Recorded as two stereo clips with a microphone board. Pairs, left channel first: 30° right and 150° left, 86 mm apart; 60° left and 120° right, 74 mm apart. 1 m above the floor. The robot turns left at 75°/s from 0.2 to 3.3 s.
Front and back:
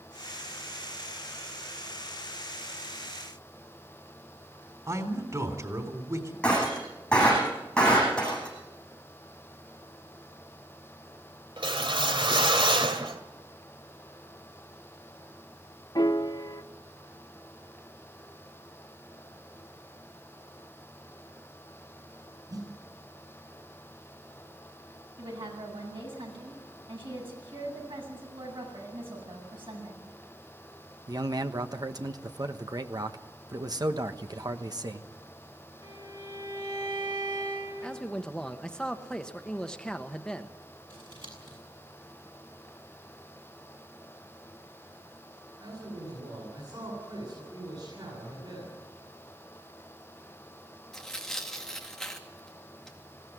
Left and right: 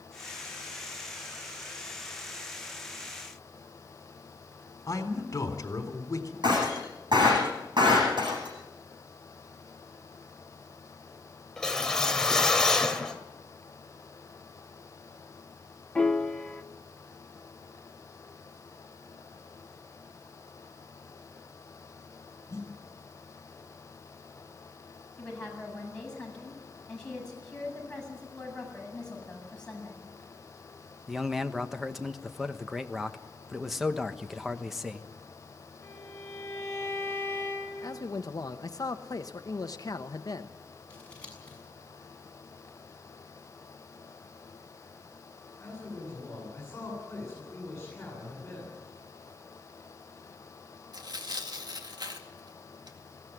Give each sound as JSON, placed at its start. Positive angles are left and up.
{"t": 4.9, "sound": "a man speaking", "azimuth_deg": 100, "distance_m": 3.5}
{"t": 6.4, "sound": "breaking glass", "azimuth_deg": -110, "distance_m": 9.5}
{"t": 11.6, "sound": "a whoosh", "azimuth_deg": 140, "distance_m": 1.8}
{"t": 15.9, "sound": "a piano", "azimuth_deg": -15, "distance_m": 1.0}
{"t": 22.5, "sound": "a snare drum", "azimuth_deg": 110, "distance_m": 6.0}
{"t": 25.2, "sound": "a woman speaking", "azimuth_deg": 140, "distance_m": 8.0}
{"t": 31.1, "sound": "a man speaking", "azimuth_deg": 155, "distance_m": 1.1}
{"t": 35.8, "sound": "a violin", "azimuth_deg": 125, "distance_m": 5.5}
{"t": 37.8, "sound": "a man speaking", "azimuth_deg": 50, "distance_m": 0.9}
{"t": 40.9, "sound": "scissors", "azimuth_deg": 130, "distance_m": 7.0}
{"t": 45.6, "sound": "a man speaking", "azimuth_deg": 125, "distance_m": 10.0}
{"t": 50.9, "sound": "tearing paper", "azimuth_deg": -115, "distance_m": 2.0}